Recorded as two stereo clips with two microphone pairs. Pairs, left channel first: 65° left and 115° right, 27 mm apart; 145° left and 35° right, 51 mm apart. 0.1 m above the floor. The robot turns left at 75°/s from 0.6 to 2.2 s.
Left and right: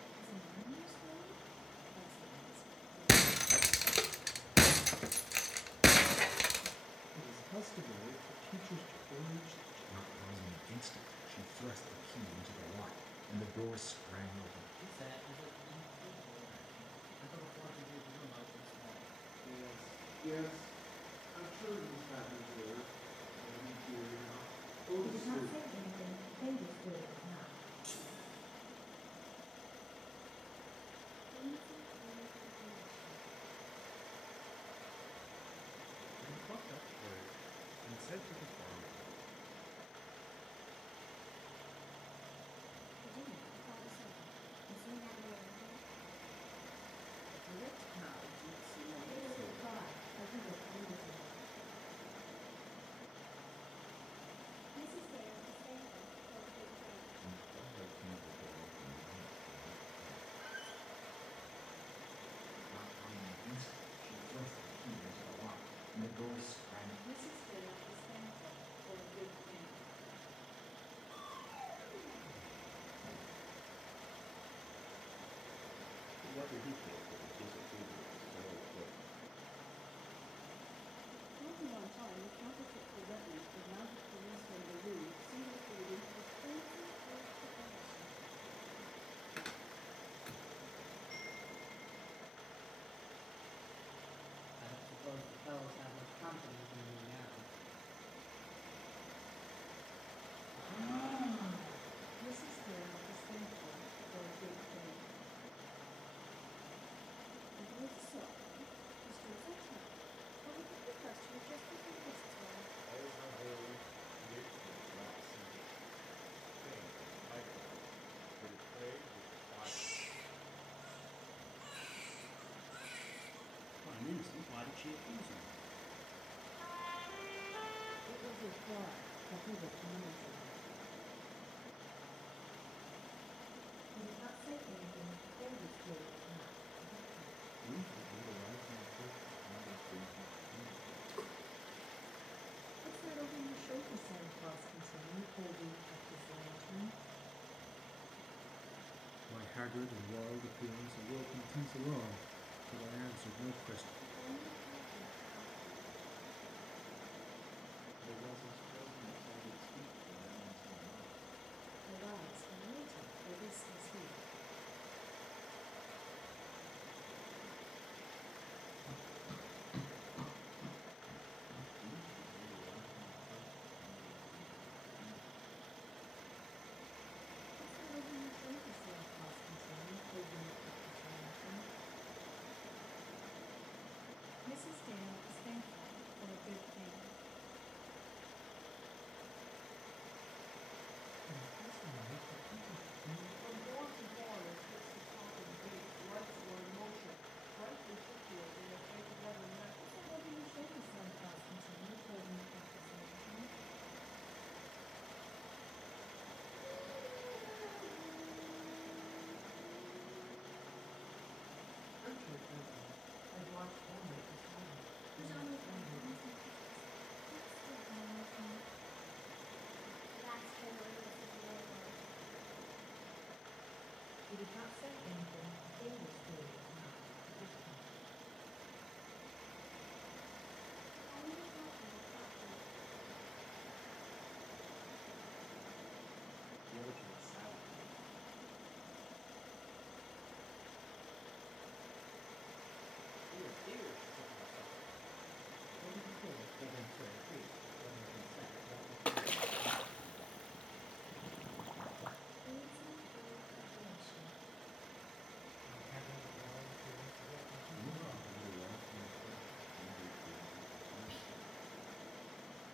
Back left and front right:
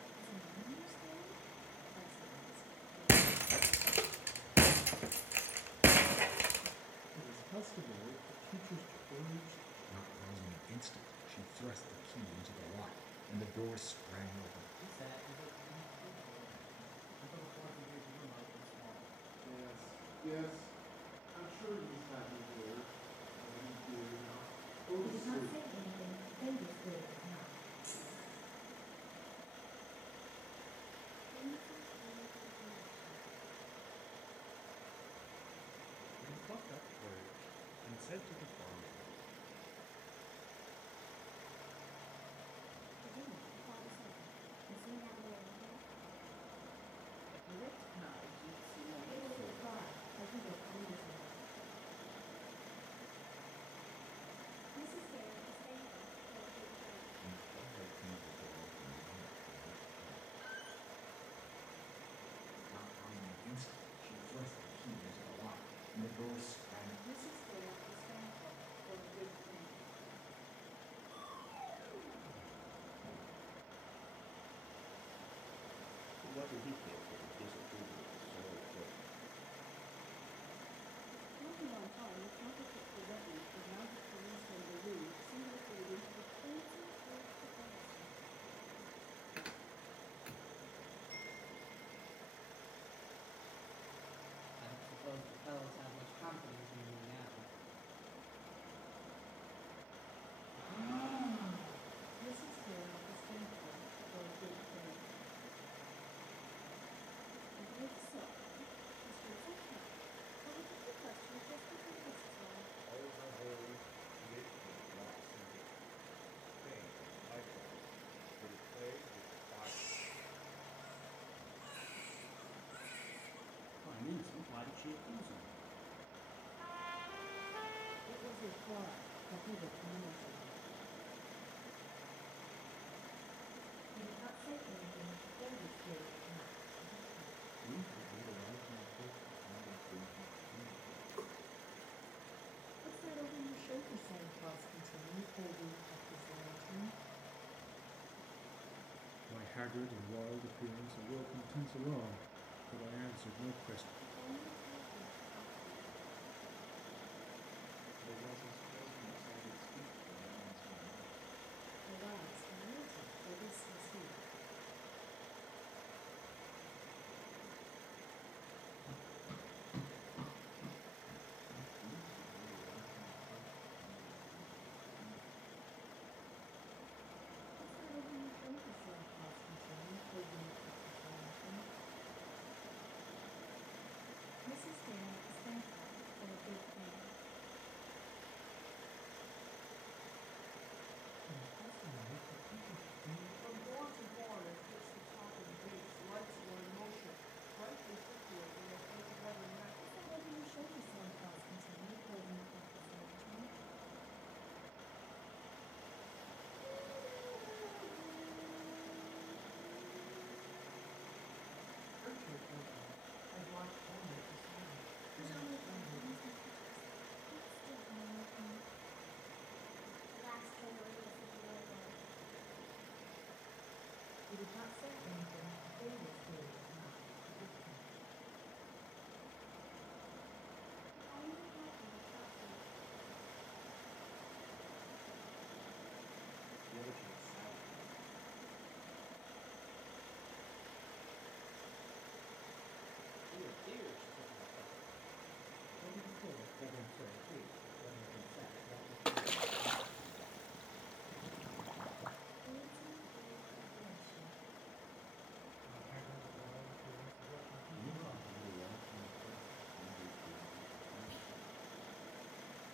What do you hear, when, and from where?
0.1 s a woman speaking: 80° right, 2.5 m; by 4.1 s 160° left, 2.5 m
3.1 s breaking glass: 30° right, 0.6 m
7.2 s a man speaking: 35° right, 2 m
9.9 s a man speaking: 30° left, 1.3 m
14.8 s a man speaking: 125° left, 3.5 m
19.4 s a man speaking: 55° left, 7 m
25.0 s a woman speaking: 75° left, 5.5 m
27.8 s a chime: 130° left, 1.1 m
31.3 s a woman speaking: 10° left, 2 m
36.2 s a man speaking: 85° left, 1.4 m
43.0 s a woman speaking: 20° right, 2.5 m
47.3 s a woman speaking: 60° right, 1.6 m
49.1 s a woman speaking: 85° left, 6.5 m
54.7 s a woman speaking: 70° left, 5.5 m
57.2 s a man speaking: 55° left, 2 m
60.4 s a squeak: 145° right, 3 m
62.7 s a man speaking: 60° left, 8 m
67.0 s a woman speaking: 35° left, 4.5 m
71.1 s crushing: 15° left, 3.5 m
76.2 s a man speaking: 60° left, 1.7 m
81.4 s a woman speaking: 55° right, 2.5 m
86.4 s a woman speaking: 70° right, 2 m
89.4 s a cupboard door: 15° left, 0.7 m
91.1 s a chime: 105° left, 3.5 m
94.6 s a man speaking: 140° right, 3 m
100.5 s a blender: 85° left, 6 m
102.2 s a woman speaking: 20° left, 2.5 m
107.6 s a woman speaking: 155° left, 2.5 m
112.8 s a man speaking: 60° right, 1.6 m
119.6 s a baby crying: straight behind, 4 m
123.8 s a man speaking: 145° left, 2 m
126.6 s a trumpet: 35° left, 3.5 m
128.1 s a woman speaking: 85° right, 2.5 m
133.9 s a woman speaking: 80° left, 4.5 m
137.6 s a man speaking: 140° left, 3 m
141.1 s a splash: 60° right, 1.7 m
142.8 s a woman speaking: 95° right, 2.0 m
149.3 s a man speaking: 165° right, 1.1 m
154.0 s a woman speaking: 5° left, 1.4 m
158.0 s a man speaking: 55° left, 4 m
161.9 s a woman speaking: 135° left, 2.5 m
168.8 s running footsteps: 85° left, 5 m; by 171.7 s 100° left, 3 m
171.8 s a man speaking: 120° left, 4.5 m
177.6 s a woman speaking: 120° left, 1.5 m
184.4 s a woman speaking: 160° left, 2 m
191.3 s a man speaking: 75° right, 4 m
193.4 s a woman speaking: 60° left, 5.5 m
199.8 s a woman speaking: 120° right, 2.5 m
206.6 s singing: 40° left, 4 m
212.0 s a woman speaking: 60° left, 4 m
215.2 s a woman speaking: 35° left, 1.7 m
220.1 s a woman speaking: 70° left, 3.5 m
224.3 s a woman speaking: 125° left, 5 m
230.9 s a woman speaking: 45° left, 4.5 m
236.7 s a man speaking: 175° right, 5 m
243.3 s a man speaking: 30° left, 2.0 m
245.8 s a man speaking: 110° left, 2 m
249.1 s a splash: 75° left, 0.6 m
252.4 s a woman speaking: 160° left, 4.5 m
255.7 s a man speaking: 135° left, 5 m
257.8 s a man speaking: 110° right, 2 m
261.1 s whispering: 100° left, 3.5 m